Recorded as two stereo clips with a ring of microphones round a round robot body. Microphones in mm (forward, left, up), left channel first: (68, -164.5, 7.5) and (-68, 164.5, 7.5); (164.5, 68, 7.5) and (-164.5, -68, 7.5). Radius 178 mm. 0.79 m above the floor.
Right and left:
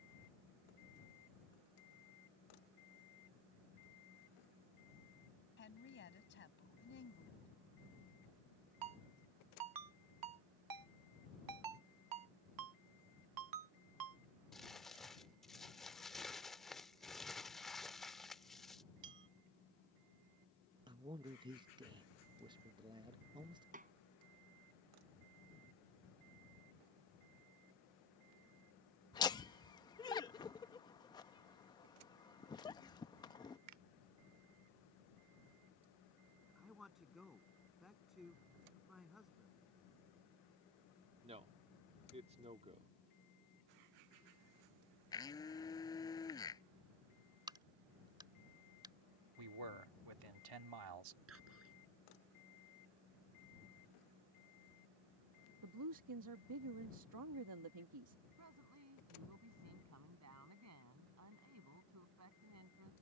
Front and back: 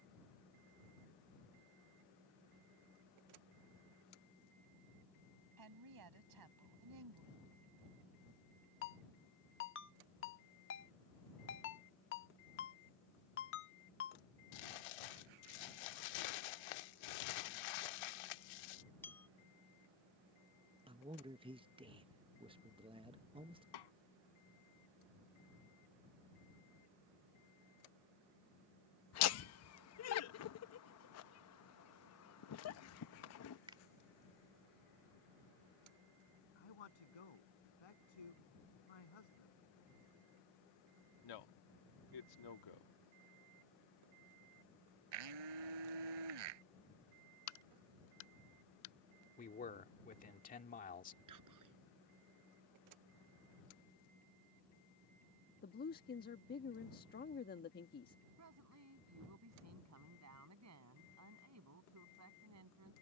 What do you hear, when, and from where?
5.6 s a woman speaking: 125° right
8.8 s a ringtone: 80° left
14.5 s crumpling: 20° left
19.0 s a bell: 105° left
20.9 s a man speaking: 160° left
23.7 s a snare drum: 45° left
29.1 s laughter: 5° left
33.7 s a finger snap: 125° left
36.5 s a man speaking: 25° left
41.2 s a man speaking: 40° left
45.1 s a blender: 145° right
47.5 s a crack: 35° left
49.4 s a man speaking: 90° left
51.3 s whispering: 165° left
55.6 s a woman speaking: 85° left
58.4 s a woman speaking: 160° left